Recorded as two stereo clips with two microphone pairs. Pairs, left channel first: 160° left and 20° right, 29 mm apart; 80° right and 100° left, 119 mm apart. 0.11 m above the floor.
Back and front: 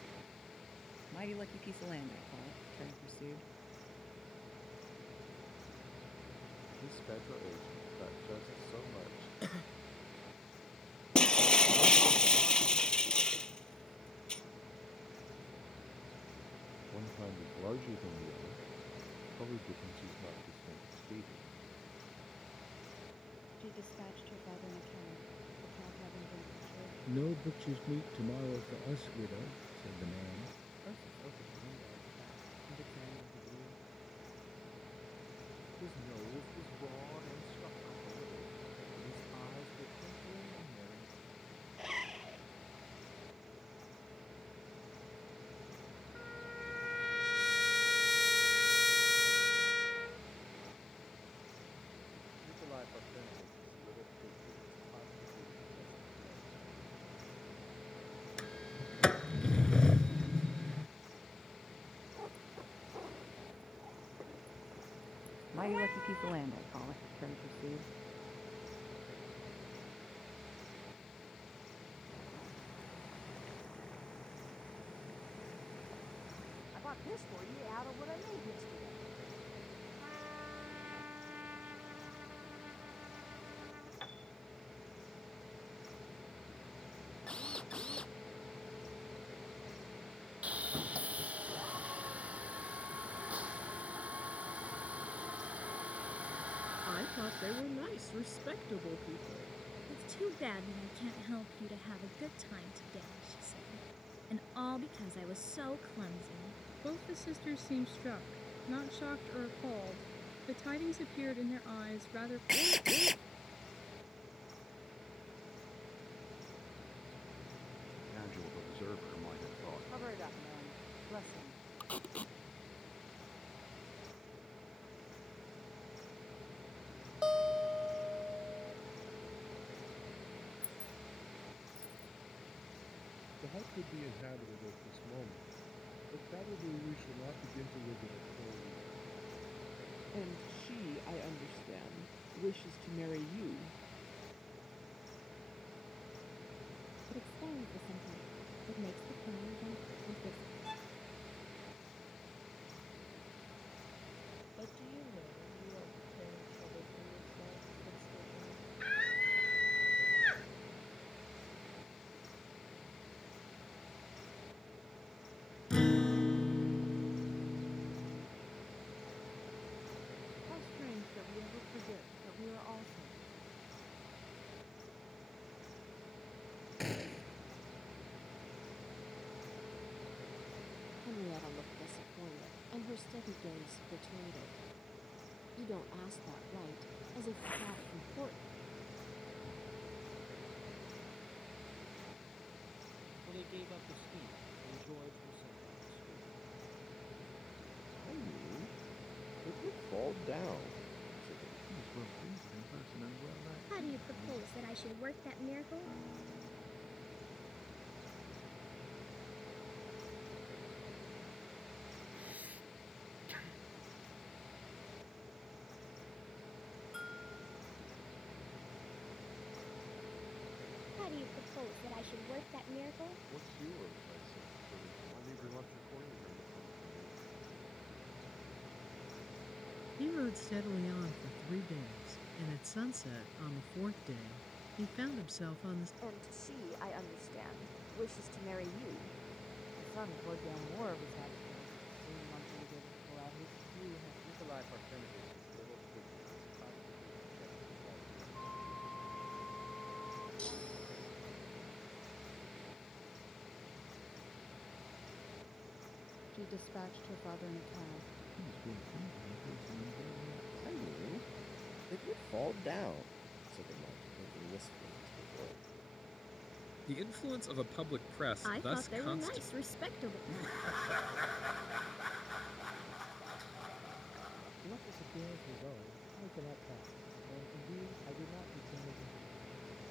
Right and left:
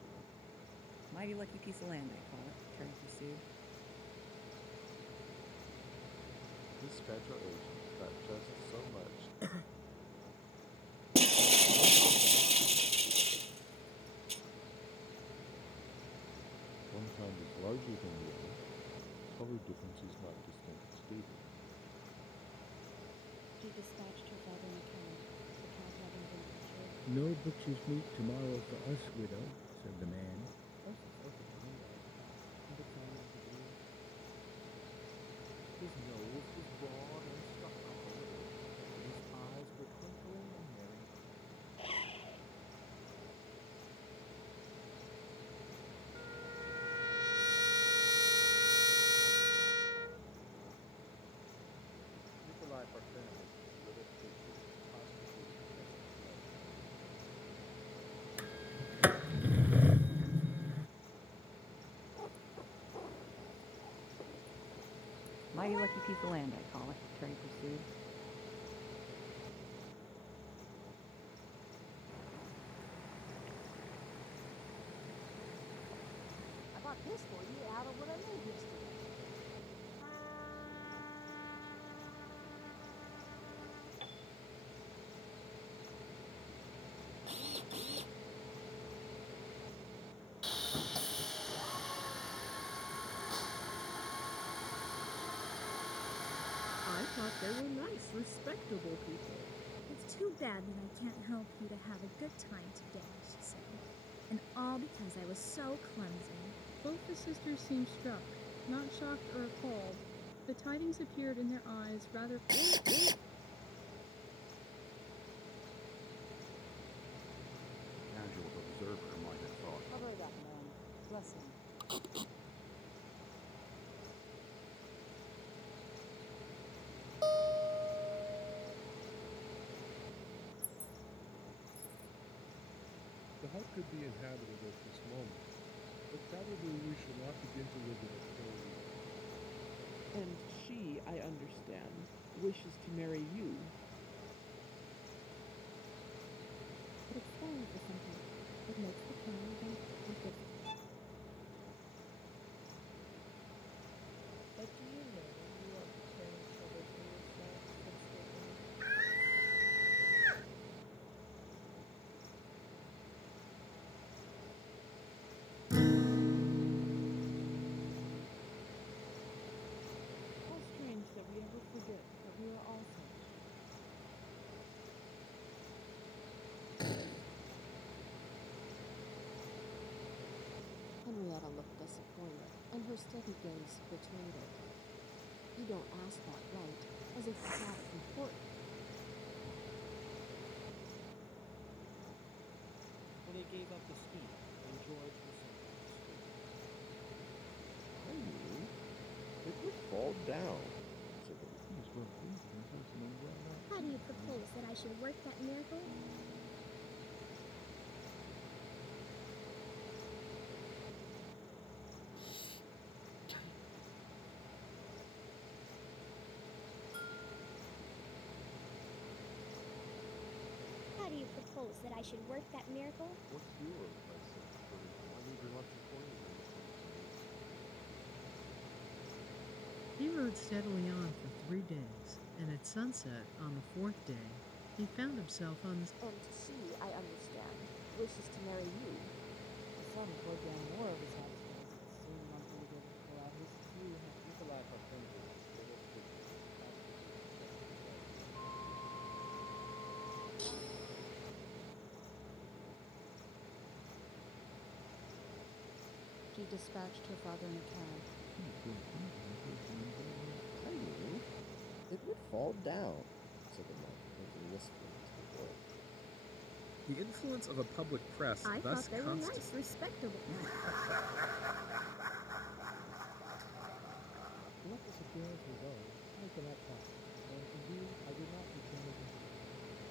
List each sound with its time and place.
1.1 s a woman speaking: 160° left
6.8 s a man speaking: 165° right
9.4 s a cough: 100° left
11.2 s breaking glass: 100° left
16.9 s a man speaking: 50° right
23.6 s a woman speaking: 120° left
27.1 s a man speaking: 30° right
30.9 s a man speaking: 65° left
35.8 s a man speaking: 140° right
41.8 s a zipper: 95° right
46.1 s a trumpet: 70° left
52.4 s a man speaking: 5° right
58.4 s a sliding door: 155° left
62.2 s a cat meowing: 25° right
65.5 s a woman speaking: straight ahead
72.1 s boiling: 160° right
76.7 s a woman speaking: 140° right
80.0 s a trumpet: 30° right
84.0 s a piano: 105° left
87.3 s a drill: 105° left
90.4 s sawing: 5° left
96.9 s a woman speaking: 100° right
99.9 s a woman speaking: 45° right
106.8 s a woman speaking: 100° right
112.5 s a drill: 55° left
118.0 s a man speaking: 150° right
119.9 s a woman speaking: 50° right
121.8 s tape being pulled: 140° left
127.2 s a guitar: 45° left
130.6 s keys jangling: 115° left
133.4 s a man speaking: 175° left
140.1 s a woman speaking: 160° right
147.1 s a woman speaking: 130° right
150.6 s a violin: 105° right
154.6 s a woman speaking: 155° right
158.8 s a scream: 140° left
165.7 s a guitar: 110° left
170.5 s a woman speaking: 65° right
176.8 s a gunshot: 115° right
181.1 s a woman speaking: 140° right
187.3 s a whoosh: 165° left
189.3 s an explosion: 170° left
193.3 s a man speaking: 10° right
198.0 s a man speaking: 165° right
201.7 s a man speaking: 100° right
203.7 s a woman speaking: 65° right
205.9 s a guitar: 110° left
212.2 s breathing: 40° right
216.9 s a bell: 50° left
221.0 s a woman speaking: 5° left
223.3 s a man speaking: 145° right
225.1 s a man speaking: 35° right
230.0 s a woman speaking: 20° left
236.0 s a woman speaking: 135° right
239.8 s a woman speaking: 110° left
244.2 s a man speaking: 80° right
248.3 s a flute: 130° right
250.4 s a chime: 160° right
256.3 s a woman speaking: 170° right
258.4 s a man speaking: 80° left
260.6 s a man speaking: 115° right
266.9 s a man speaking: 80° left
268.4 s a woman speaking: 90° left
270.3 s laughter: 75° left
274.6 s a man speaking: 125° right